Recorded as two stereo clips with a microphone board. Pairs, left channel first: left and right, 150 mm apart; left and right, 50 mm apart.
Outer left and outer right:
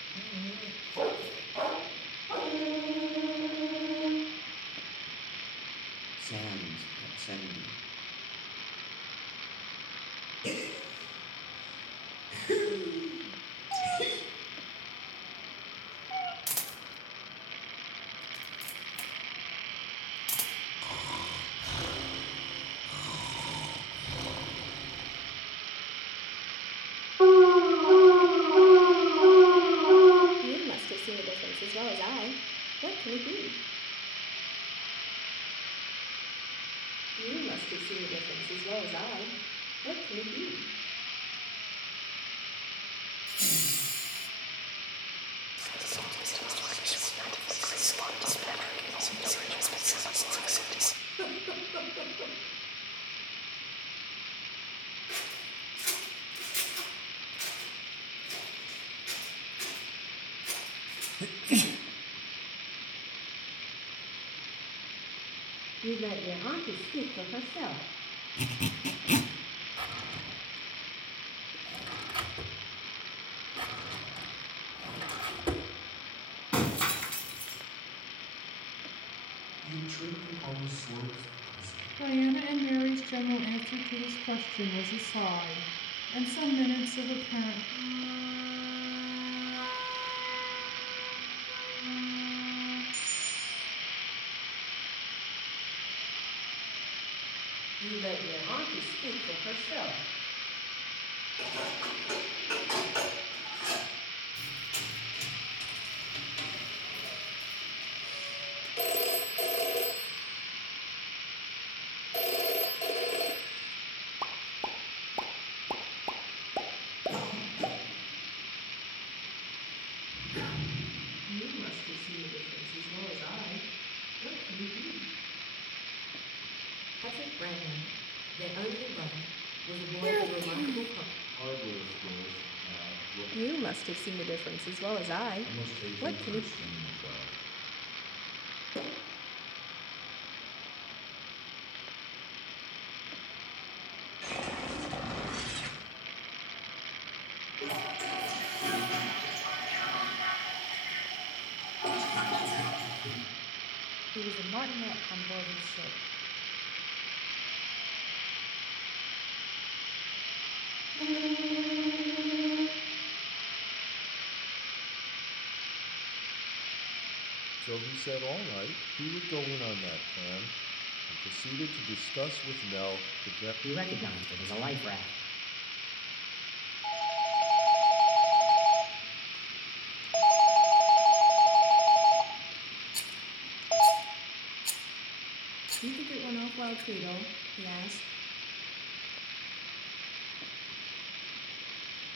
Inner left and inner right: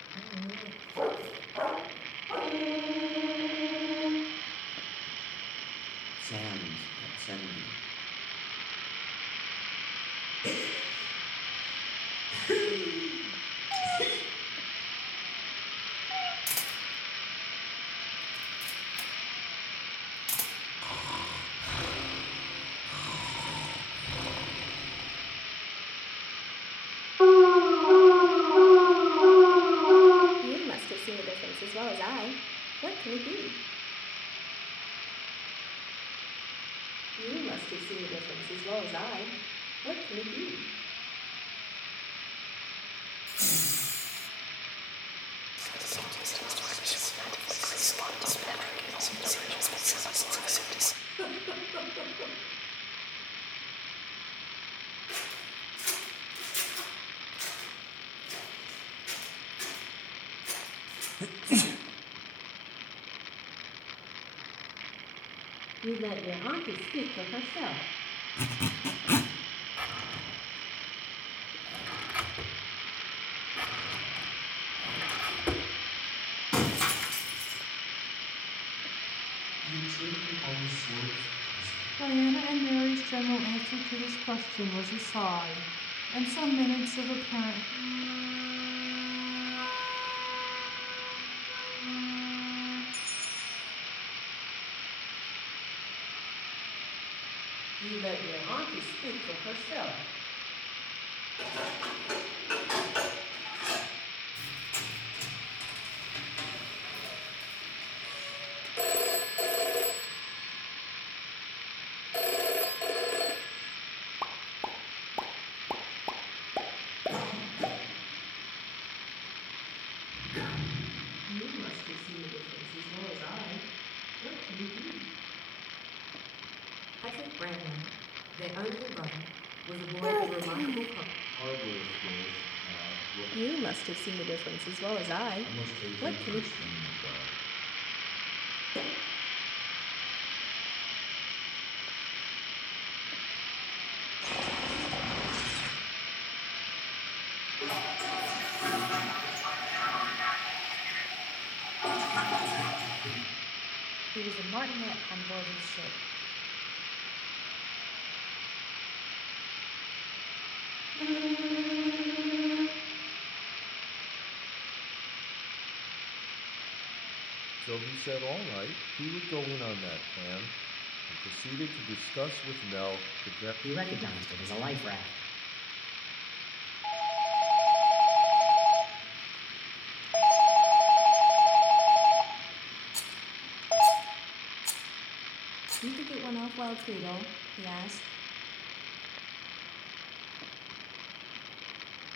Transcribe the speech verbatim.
Sounds obscenity. As well as I. What can it be? You must have seen the difference as well as I. What can it be? You let your auntie speak for herself. You drink all the sorts. Diana and Mary's general answer to this question was a sigh, and some minutes of apparent You let your auntie speak for herself. You must have seen the difference as well as I. What can you do? Patrick Brandon, their only brother, was a boy of remarkable hardware skills. Uh, you must have seen the difference as well as I. What can you do? He was a martinet on board his ship. So he said all right, he would go in on that plan, and proceeded to discuss with Nell the depth. He recognized it as a life raft. Do you think it went off well, Pluto? He asked.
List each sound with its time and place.
0.1 s a dog barking: 15° right (ahead or behind), 3 m; by 2.5 s 5° left (ahead or behind), 6 m
2.4 s a violin: 35° right (ahead or behind), 8 m
6.2 s a man speaking: 35° left (ahead or behind), 2.5 m
10.4 s a gasp: 50° left (ahead or behind), 3.5 m
13.7 s a cat meowing: 20° left (ahead or behind), 1.5 m
16.5 s a camera shutter: centre (ahead or behind), 1.9 m
20.8 s snoring: 25° left (ahead or behind), 1.7 m
27.2 s an alarm: 35° right (ahead or behind), 2.5 m
30.4 s a woman speaking: 40° right (ahead or behind), 0.9 m
37.2 s a woman speaking: 35° left (ahead or behind), 4 m
43.3 s laughter: 70° left (ahead or behind), 1.7 m
45.6 s whispering: 5° right (ahead or behind), 0.7 m
51.0 s laughter: 25° right (ahead or behind), 4.5 m
55.1 s scissors: centre (ahead or behind), 8 m
61.2 s a sneeze: 55° right (ahead or behind), 0.8 m
65.8 s a woman speaking: 15° left (ahead or behind), 1.5 m
68.4 s a zipper: 55° left (ahead or behind), 0.6 m
69.8 s a drawer: 35° right (ahead or behind), 1.0 m
76.5 s breaking glass: 10° left (ahead or behind), 1.8 m
79.6 s a man speaking: 10° right (ahead or behind), 9.5 m
82.0 s a woman speaking: 85° left, 1.2 m
87.7 s a flute: 20° right (ahead or behind), 2 m
92.9 s a bell: 35° right (ahead or behind), 1.9 m
97.8 s a woman speaking: 5° right (ahead or behind), 6.5 m
101.4 s dishes clattering: 15° right (ahead or behind), 8 m
104.3 s a squeak: 45° left (ahead or behind), 2.5 m
108.8 s a phone ringing: 45° left (ahead or behind), 0.7 m
114.2 s a pop: 30° right (ahead or behind), 0.8 m
117.1 s a cough: 25° right (ahead or behind), 9 m
121.3 s a woman speaking: 20° right (ahead or behind), 10 m
127.0 s a woman speaking: 40° right (ahead or behind), 3.5 m
130.0 s a child speaking: 90° right, 0.5 m
131.3 s a man speaking: 30° right (ahead or behind), 8 m
133.3 s a woman speaking: centre (ahead or behind), 0.9 m
135.4 s a man speaking: 5° right (ahead or behind), 4 m
138.8 s hammering: 10° left (ahead or behind), 4.5 m
144.2 s a whoosh: centre (ahead or behind), 3 m
147.6 s a toilet flushing: 40° left (ahead or behind), 4.5 m
154.2 s a woman speaking: 60° right (ahead or behind), 1.7 m
160.9 s a violin: 15° right (ahead or behind), 3 m
167.6 s a man speaking: 35° left (ahead or behind), 0.6 m
173.6 s a man speaking: 10° left (ahead or behind), 1.6 m
176.8 s a phone ringing: 35° left (ahead or behind), 0.8 m
182.9 s a rattle: 75° left (ahead or behind), 1.0 m
185.8 s a woman speaking: 75° right (ahead or behind), 1.5 m